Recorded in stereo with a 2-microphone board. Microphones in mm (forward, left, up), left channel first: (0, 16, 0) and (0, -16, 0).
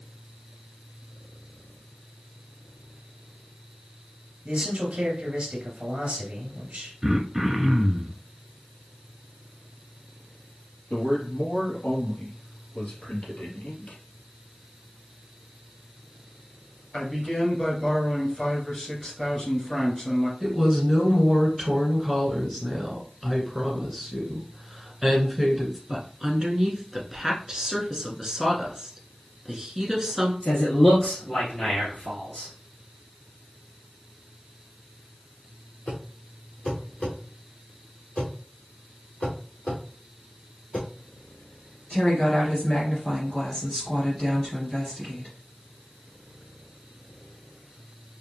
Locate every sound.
4.5 s a man speaking: 45° right (ahead or behind), 2 m
7.0 s throat clearing: 10° right (ahead or behind), 0.5 m
10.9 s a man speaking: 60° left (ahead or behind), 2.5 m
16.9 s a man speaking: 25° left (ahead or behind), 1.9 m
20.4 s a woman speaking: centre (ahead or behind), 1.5 m
25.9 s a woman speaking: 20° right (ahead or behind), 1.1 m
30.4 s a man speaking: 55° left (ahead or behind), 1.8 m
35.9 s a thud: 70° left (ahead or behind), 2.5 m
41.9 s a woman speaking: 30° left (ahead or behind), 2.5 m